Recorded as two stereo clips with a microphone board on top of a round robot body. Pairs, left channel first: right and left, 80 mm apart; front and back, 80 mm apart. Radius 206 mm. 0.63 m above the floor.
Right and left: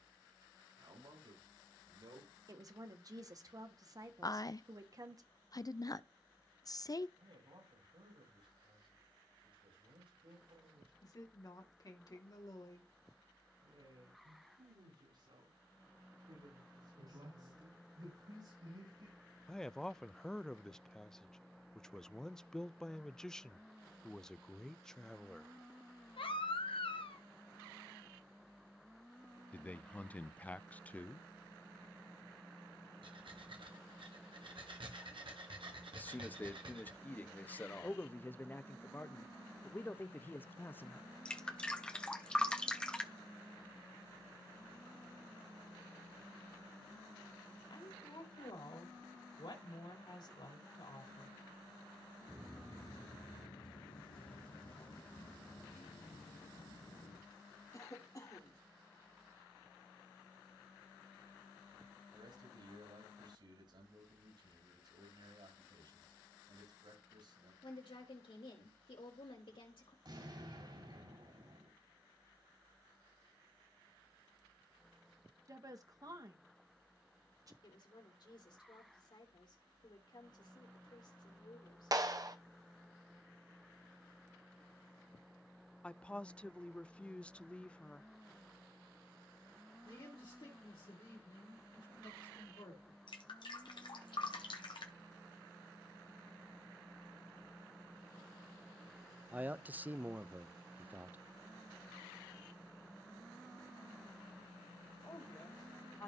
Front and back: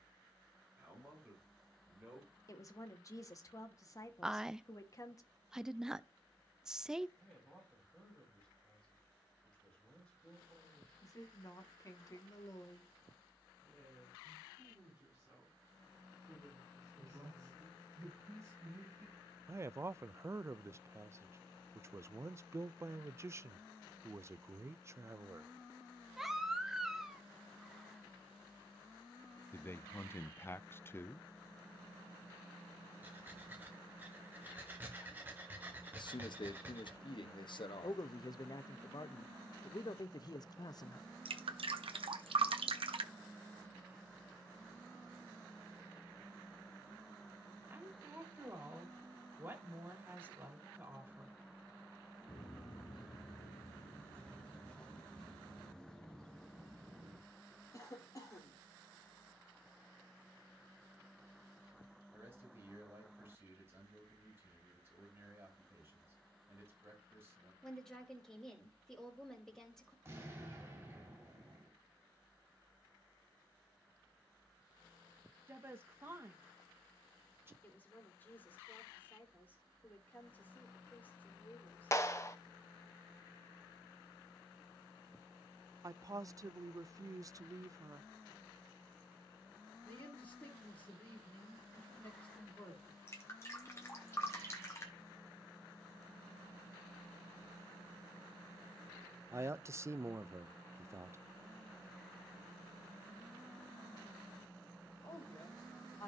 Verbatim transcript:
Nope. It was one of Jesus' twelve disciples I, who had come to... I did not say... I have often heard of this passage. It says, when still only... Is it not painting the lily? Uh, confuse yourself. Given precisely the peacemaking... I have often heard of this passage, which was once built by a magician who was a great traveler. Did they hunt in packs too? As soon as they had finished eating, they set off. Ogilvy has been acting for Barton, but we don't think that he is class enough. And after all, what more has life to offer? The rest of the year, life pursued its unbroken routine with its ordinary occupations and its breakfast, lunch... When the dragon came in, the old woman began to... Jabez climb. It was one of Jesus' twelve disciples who had come to see the priests and rulers. I positively refuse to leave her. The indistinctness of evening is the next inversion. I ought to see more of her, he thought. Oh, yes.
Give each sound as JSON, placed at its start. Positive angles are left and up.
{"t": 0.8, "sound": "a man speaking", "azimuth_deg": 105, "distance_m": 6.0}
{"t": 2.5, "sound": "a woman speaking", "azimuth_deg": 45, "distance_m": 1.5}
{"t": 4.2, "sound": "a woman speaking", "azimuth_deg": -100, "distance_m": 0.7}
{"t": 7.2, "sound": "a man speaking", "azimuth_deg": 80, "distance_m": 7.5}
{"t": 11.0, "sound": "a woman speaking", "azimuth_deg": -50, "distance_m": 1.9}
{"t": 13.6, "sound": "a woman speaking", "azimuth_deg": 105, "distance_m": 7.5}
{"t": 17.0, "sound": "a man speaking", "azimuth_deg": 120, "distance_m": 5.5}
{"t": 19.5, "sound": "a man speaking", "azimuth_deg": -170, "distance_m": 0.5}
{"t": 26.2, "sound": "a baby crying", "azimuth_deg": -95, "distance_m": 1.1}
{"t": 29.5, "sound": "a man speaking", "azimuth_deg": -35, "distance_m": 0.6}
{"t": 33.0, "sound": "breathing", "azimuth_deg": 110, "distance_m": 1.5}
{"t": 36.0, "sound": "a man speaking", "azimuth_deg": -20, "distance_m": 1.1}
{"t": 37.8, "sound": "a man speaking", "azimuth_deg": -30, "distance_m": 0.8}
{"t": 41.2, "sound": "dripping", "azimuth_deg": -170, "distance_m": 0.8}
{"t": 47.7, "sound": "a woman speaking", "azimuth_deg": -115, "distance_m": 3.5}
{"t": 52.3, "sound": "footsteps", "azimuth_deg": 25, "distance_m": 0.7}
{"t": 57.7, "sound": "a cough", "azimuth_deg": -45, "distance_m": 3.0}
{"t": 62.1, "sound": "a man speaking", "azimuth_deg": 115, "distance_m": 6.5}
{"t": 67.6, "sound": "a woman speaking", "azimuth_deg": -85, "distance_m": 3.5}
{"t": 70.0, "sound": "an explosion", "azimuth_deg": 115, "distance_m": 5.5}
{"t": 75.5, "sound": "a woman speaking", "azimuth_deg": 120, "distance_m": 1.5}
{"t": 77.6, "sound": "a woman speaking", "azimuth_deg": -70, "distance_m": 3.5}
{"t": 81.9, "sound": "a clap", "azimuth_deg": 50, "distance_m": 1.1}
{"t": 85.8, "sound": "a woman speaking", "azimuth_deg": -160, "distance_m": 0.6}
{"t": 89.8, "sound": "a man speaking", "azimuth_deg": -70, "distance_m": 4.0}
{"t": 93.1, "sound": "dripping", "azimuth_deg": -60, "distance_m": 1.1}
{"t": 99.3, "sound": "a man speaking", "azimuth_deg": 145, "distance_m": 0.6}
{"t": 105.0, "sound": "a woman speaking", "azimuth_deg": -45, "distance_m": 2.0}